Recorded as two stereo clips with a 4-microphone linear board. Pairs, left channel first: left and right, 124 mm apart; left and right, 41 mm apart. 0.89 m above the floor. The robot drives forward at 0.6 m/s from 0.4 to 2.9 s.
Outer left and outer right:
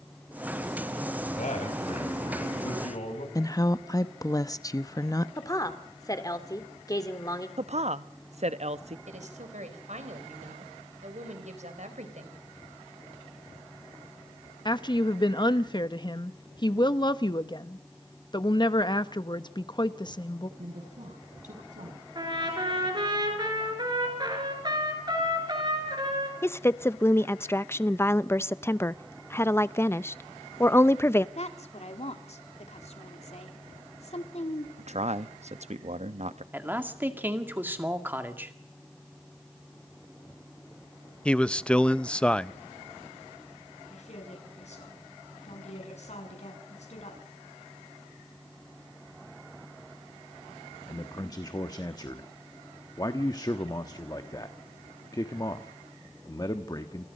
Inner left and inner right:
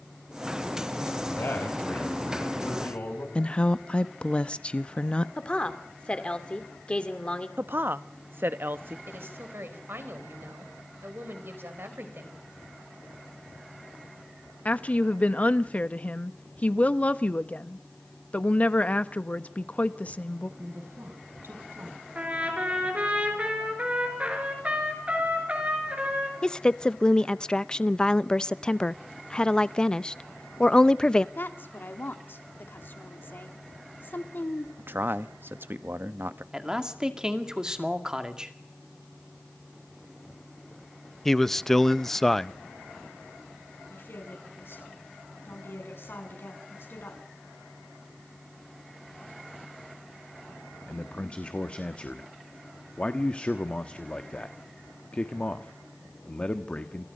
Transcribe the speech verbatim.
And how I blessed you for not... Papa, said Elsie, gazing longing. Papa, said Elsie. It is still very final, you know. A woman gives up everything. After you have been unfair to him, he will love you again, but will never afterwards be quite the same boy. His fits of gloomy abstraction and violent bursts of temper had alike vanished, or only prevailed. That's what I want, the customer would say. Something... Try, said Sweetwater, not for... At last they came to a small cottage. He was still inside. And the prince's horse answered, "Why do you serve a monster like that? Kick him off, and let him break in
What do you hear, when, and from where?
1.3 s a man speaking: 75° left (ahead or behind), 6 m; by 3.2 s 70° left (ahead or behind), 6 m
3.4 s a woman speaking: 30° left (ahead or behind), 0.8 m
5.4 s a woman speaking: 30° left (ahead or behind), 2.5 m
7.6 s a woman speaking: 60° right (ahead or behind), 0.9 m
9.1 s a woman speaking: 70° right (ahead or behind), 4 m
14.7 s a woman speaking: 35° left (ahead or behind), 1.1 m
20.6 s a woman speaking: 85° right, 7 m
22.1 s a trumpet: 35° right (ahead or behind), 6 m
26.4 s a woman speaking: 20° left (ahead or behind), 0.6 m
31.4 s a woman speaking: 60° left (ahead or behind), 2.5 m
34.8 s a man speaking: 65° right (ahead or behind), 1.0 m
36.5 s a man speaking: 15° right (ahead or behind), 2 m
41.2 s a man speaking: 10° left (ahead or behind), 0.6 m
43.9 s a woman speaking: 65° left (ahead or behind), 7.5 m
50.9 s a man speaking: 30° left (ahead or behind), 1.3 m